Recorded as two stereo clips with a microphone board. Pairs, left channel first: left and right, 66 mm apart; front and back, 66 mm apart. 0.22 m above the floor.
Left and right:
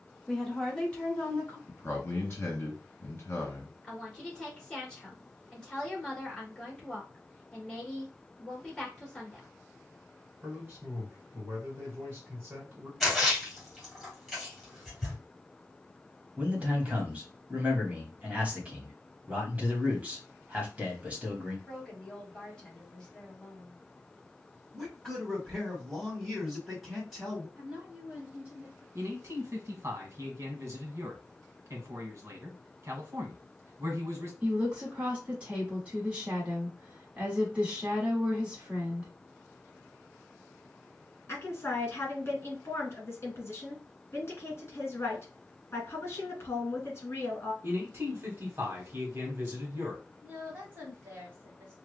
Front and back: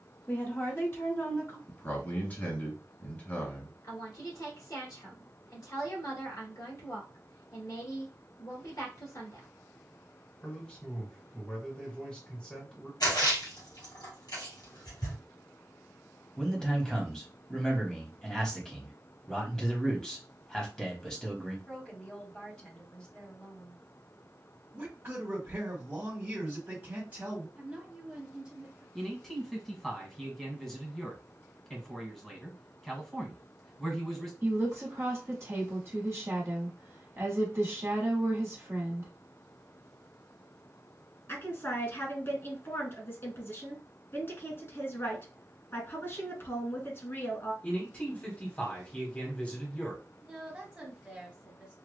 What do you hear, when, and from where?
0.3 s a woman speaking: 10° left, 1.0 m; by 1.6 s 30° left, 1.5 m
1.7 s a man speaking: 45° left, 1.8 m
3.8 s a woman speaking: 15° left, 2.5 m
10.4 s a man speaking: 65° right, 1.4 m
13.0 s a splash: 5° left, 2.5 m
16.4 s a man speaking: 65° right, 1.1 m
21.7 s a woman speaking: 45° left, 1.3 m
24.7 s a man speaking: 175° left, 1.2 m
27.6 s a woman speaking: 130° right, 1.3 m
28.9 s a man speaking: 85° right, 1.3 m
34.4 s a woman speaking: 155° right, 1.3 m
41.3 s a woman speaking: 40° left, 1.9 m
47.6 s a man speaking: 60° right, 1.1 m
50.2 s a woman speaking: 120° right, 1.3 m